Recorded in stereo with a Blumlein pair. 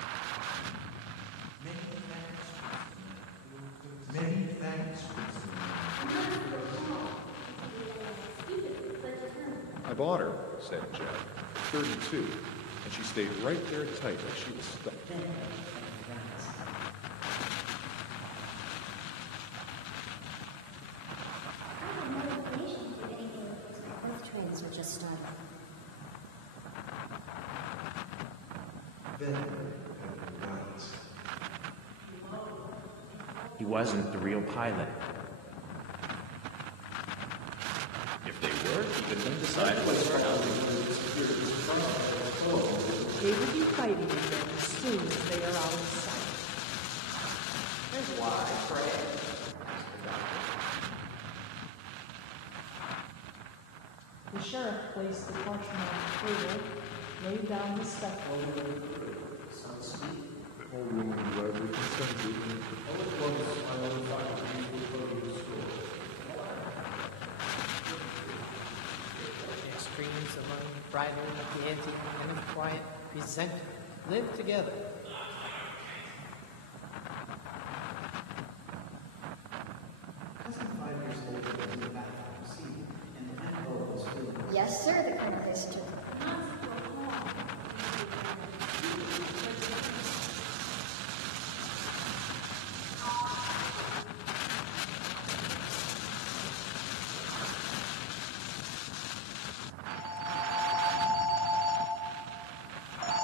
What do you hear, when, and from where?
1.6 s a man speaking: 40° right, 2.5 m
4.1 s a man speaking: 40° left, 1.8 m
6.0 s a woman speaking: 45° right, 3.5 m
9.9 s a man speaking: 25° left, 0.7 m
15.0 s a man speaking: 25° right, 3.5 m
21.8 s a woman speaking: 30° right, 3.5 m
24.0 s a woman speaking: 65° right, 0.7 m
29.1 s a man speaking: 25° left, 3.5 m
32.0 s a woman speaking: 65° right, 3 m
33.6 s a man speaking: 15° right, 0.8 m
38.2 s a man speaking: 35° right, 0.9 m
39.5 s a man speaking: 50° left, 2 m
43.2 s a woman speaking: 15° right, 1.1 m
47.9 s a man speaking: 35° left, 2.5 m
54.3 s a woman speaking: 25° left, 1.0 m
58.2 s a man speaking: 45° left, 3 m
60.6 s a man speaking: 35° left, 0.7 m
62.9 s a man speaking: 40° left, 3 m
66.2 s a man speaking: 45° right, 2.5 m
69.6 s a man speaking: 55° left, 0.8 m
75.0 s whispering: 40° right, 1.2 m
80.3 s a man speaking: 10° right, 4.5 m
84.5 s a woman speaking: 65° right, 0.8 m
86.0 s a woman speaking: 65° right, 1.9 m
93.0 s a sliding door: 30° right, 1.9 m
99.9 s a phone ringing: 45° right, 1.7 m